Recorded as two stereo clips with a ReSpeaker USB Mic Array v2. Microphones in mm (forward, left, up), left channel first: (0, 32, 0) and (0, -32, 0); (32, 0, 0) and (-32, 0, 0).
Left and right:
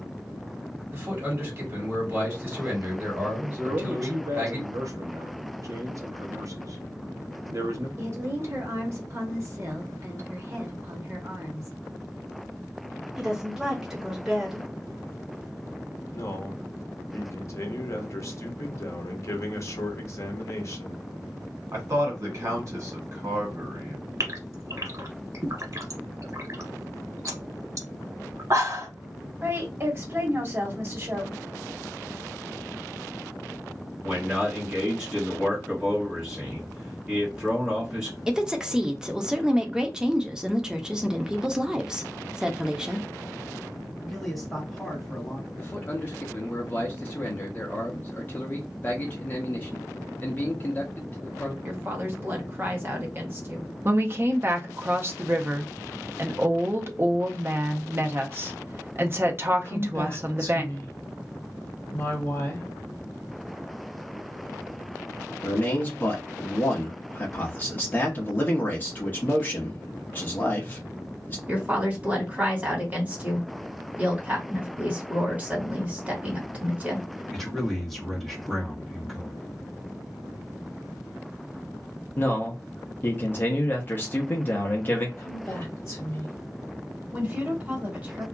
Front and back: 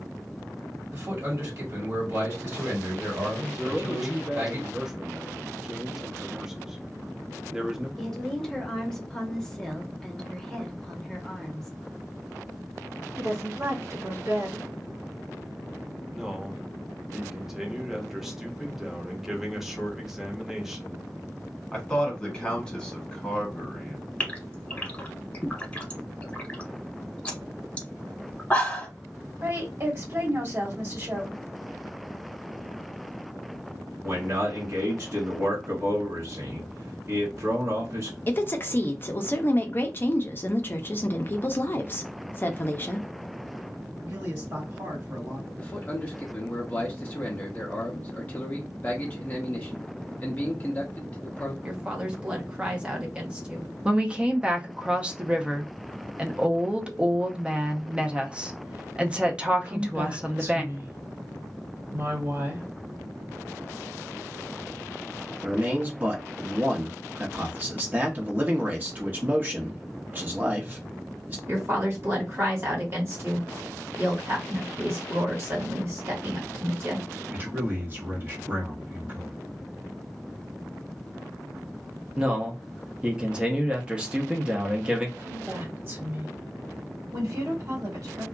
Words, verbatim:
The foot under Skippon were obliged to surrender their arms, there artillery, baggage. Kings and her horses. There was no... It leaned her arms upon the sill and her head upon her arms. He doesn't like to go to bed. No, he continued after stooping down and giving a short examination. I thought of the Countess of Carbury. Pray, explain yourself, Mister Sherwood. When not engaged in the work of overseeing, he had thrown off his... If it succeeds, it will certainly make great changes in the churches and in people's lives, said Felicia. Cornelius thought hard for a long... The foot under Skippon were obliged to surrender their arms, artillery, baggage, and ammunition, and being conducted to the parliament... Your father's blood cries out against you. When we came back across the river, an old, old man met us and sat talking to us on the bank. My wife? There remains but one hypothesis, that of a living race to which motion, which is life, is... Your father's blood cries out against you. The old captain of police roars, suddenly stepping up to Mathieu. It really is reddish-brown in color. No, he continued after stooping down and giving... Come back to me. When Fyodor Pavlovich heard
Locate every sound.
0.9 s a man speaking: 135° right, 1.7 m
3.6 s a man speaking: 100° right, 0.7 m
8.0 s a woman speaking: 80° right, 1.1 m
13.2 s a woman speaking: 170° right, 1.2 m
16.1 s a man speaking: 95° left, 0.8 m
21.7 s a man speaking: 70° right, 1.5 m
24.2 s a gasp: 65° right, 1.2 m
29.4 s a woman speaking: 140° right, 1.5 m
34.0 s a man speaking: 160° right, 1.0 m
38.3 s a woman speaking: 20° right, 0.5 m
44.0 s a man speaking: straight behind, 1.4 m
45.6 s a man speaking: 45° left, 0.5 m
51.6 s a woman speaking: 115° right, 0.8 m
53.9 s a woman speaking: 115° right, 0.5 m
59.6 s a woman speaking: 135° left, 1.4 m
65.4 s a man speaking: 135° left, 0.8 m
71.5 s a woman speaking: 150° right, 1.7 m
77.3 s a man speaking: 175° left, 1.2 m
82.2 s a man speaking: 115° left, 0.6 m
85.2 s a woman speaking: 135° left, 1.3 m
87.1 s a woman speaking: 160° right, 1.2 m